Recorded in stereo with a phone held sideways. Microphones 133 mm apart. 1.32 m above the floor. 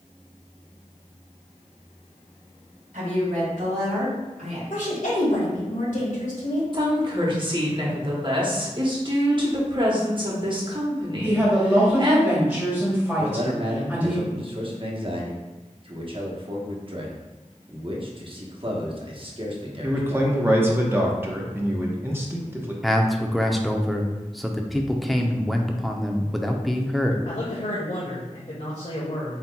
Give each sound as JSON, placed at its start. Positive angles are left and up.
{"t": 2.9, "sound": "a woman speaking", "side_deg": -75, "distance_m": 2.0}
{"t": 4.7, "sound": "a woman speaking", "side_deg": 75, "distance_m": 1.6}
{"t": 6.7, "sound": "a woman speaking", "side_deg": -35, "distance_m": 1.0}
{"t": 11.2, "sound": "a woman speaking", "side_deg": -5, "distance_m": 1.4}
{"t": 13.2, "sound": "a man speaking", "side_deg": -40, "distance_m": 1.0}
{"t": 19.8, "sound": "a man speaking", "side_deg": -20, "distance_m": 0.8}
{"t": 22.8, "sound": "a man speaking", "side_deg": 0, "distance_m": 0.5}
{"t": 27.2, "sound": "a man speaking", "side_deg": 60, "distance_m": 1.0}